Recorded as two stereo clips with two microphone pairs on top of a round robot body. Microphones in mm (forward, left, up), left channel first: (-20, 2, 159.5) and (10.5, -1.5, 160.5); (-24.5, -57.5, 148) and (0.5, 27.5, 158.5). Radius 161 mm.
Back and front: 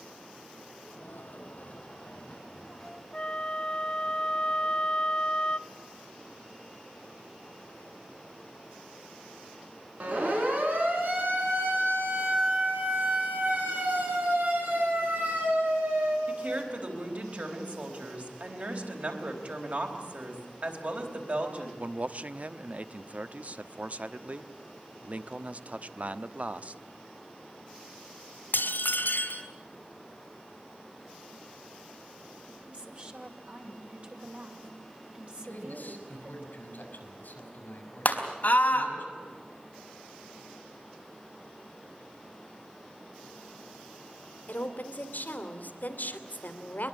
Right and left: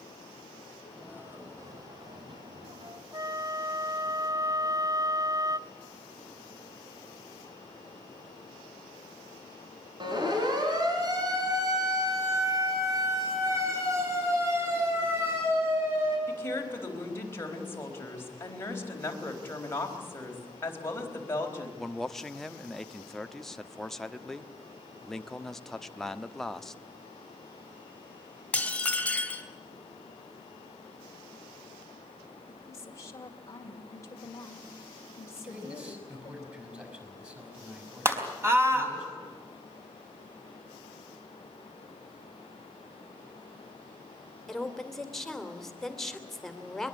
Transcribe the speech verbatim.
Cared for the wounded German soldiers and nursed a number of German officers, as well as the Belgian. When watching him in eighteen thirty, said foresightedly, Lincoln has touched land at last. Piece of sharp iron entered the map and severed this important transaction this afternoon. Ah! It opens its shelves, then shuts them rapidly.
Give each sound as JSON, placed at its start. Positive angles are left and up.
{"t": 1.0, "sound": "footsteps", "azimuth_deg": 150, "distance_m": 1.5}
{"t": 3.1, "sound": "a flute", "azimuth_deg": 120, "distance_m": 0.7}
{"t": 10.0, "sound": "a siren", "azimuth_deg": 35, "distance_m": 5.5}
{"t": 16.3, "sound": "a woman speaking", "azimuth_deg": -45, "distance_m": 4.0}
{"t": 21.8, "sound": "a man speaking", "azimuth_deg": -25, "distance_m": 1.2}
{"t": 28.5, "sound": "dishes clattering", "azimuth_deg": 180, "distance_m": 2.5}
{"t": 32.5, "sound": "a woman speaking", "azimuth_deg": -55, "distance_m": 2.5}
{"t": 35.4, "sound": "a man speaking", "azimuth_deg": 150, "distance_m": 7.0}
{"t": 38.0, "sound": "a scream", "azimuth_deg": 135, "distance_m": 4.0}
{"t": 44.5, "sound": "a woman speaking", "azimuth_deg": 175, "distance_m": 2.5}